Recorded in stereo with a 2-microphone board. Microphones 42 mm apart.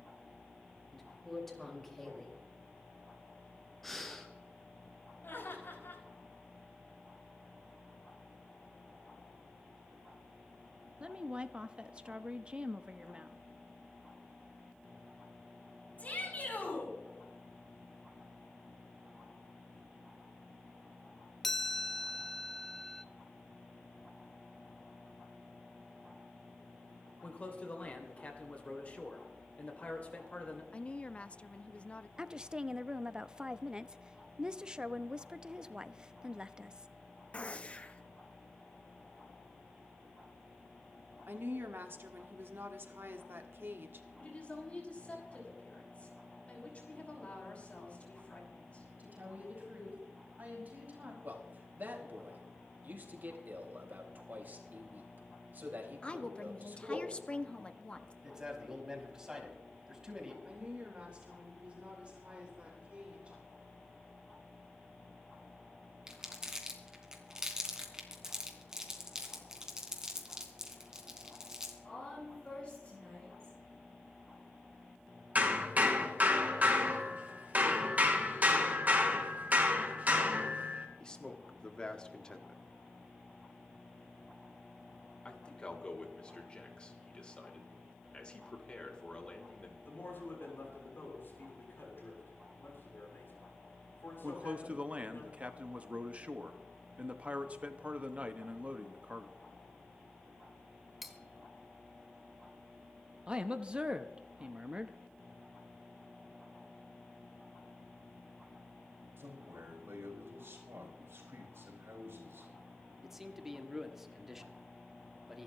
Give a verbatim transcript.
Poor Tom Cayley. Let me wipe off that strawberry jam over your mouth. Damn you! When close to the land, the captain was rowed ashore, and the pirates spent part of the night. I knew your master when he was not. After staying in the room about five minutes, Mister Sherwin whispered to his wife and left us. I knew your master when he was not as high as that cage. It is only a deceptive appearance, by which we have allowed ourselves to be frightened. To tell you the truth, I am too tired. Well, that boy used to get ill about twice a week, so that he I will bring the entire spring home at once. It's as the old men have decided. There's too many. I knew your master when he was not as high as that cage. On first tonight. He smoked with vast contentment. I think I'll go with Mister Jenks, he decided, as he prepared for a landing. The Moors who had been left in the boat speedily cut adrift, much to their amazement. When close to the land, the captain was rowed ashore, and the pirates spent part of the night in unloading the cargo. I am observed, he murmured. Somewhere lay a little swamp of streets and houses. It seemed to be in ruinous condition, but he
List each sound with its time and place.
0.9 s a woman speaking: 5° left (ahead or behind), 4 m
3.8 s breathing: 5° left (ahead or behind), 2.5 m
5.2 s laughter: 65° left (ahead or behind), 5.5 m
11.0 s a woman speaking: 25° right (ahead or behind), 0.8 m
16.0 s a shout: 40° left (ahead or behind), 7 m
21.4 s a chime: 10° left (ahead or behind), 0.5 m
27.2 s a man speaking: 35° left (ahead or behind), 2.5 m
30.7 s a woman speaking: 30° left (ahead or behind), 0.6 m
32.2 s a woman speaking: 20° right (ahead or behind), 0.5 m
37.3 s a gunshot: 30° left (ahead or behind), 0.7 m
41.3 s a woman speaking: 60° right (ahead or behind), 1.5 m
44.2 s a woman speaking: 35° left (ahead or behind), 5.5 m
49.0 s a woman speaking: 45° right (ahead or behind), 5.5 m
51.2 s a man speaking: 50° right (ahead or behind), 3.5 m
56.0 s a woman speaking: 25° left (ahead or behind), 1.3 m
58.2 s a man speaking: 15° right (ahead or behind), 4 m
60.5 s a woman speaking: 30° right (ahead or behind), 3 m
66.1 s crumpling: 15° right (ahead or behind), 3 m
71.8 s a woman speaking: 25° left (ahead or behind), 9.5 m
75.3 s hammering: 40° right (ahead or behind), 3 m
81.0 s a man speaking: 20° left (ahead or behind), 1.4 m
85.2 s a man speaking: 25° left (ahead or behind), 2.5 m
89.8 s a man speaking: 60° left (ahead or behind), 6.5 m
94.2 s a man speaking: 30° right (ahead or behind), 1.2 m
101.0 s cutlery clinking: 5° right (ahead or behind), 1.6 m
103.3 s a man speaking: 25° right (ahead or behind), 0.7 m
109.2 s a man speaking: 75° right (ahead or behind), 4 m
113.0 s a man speaking: 10° right (ahead or behind), 1.7 m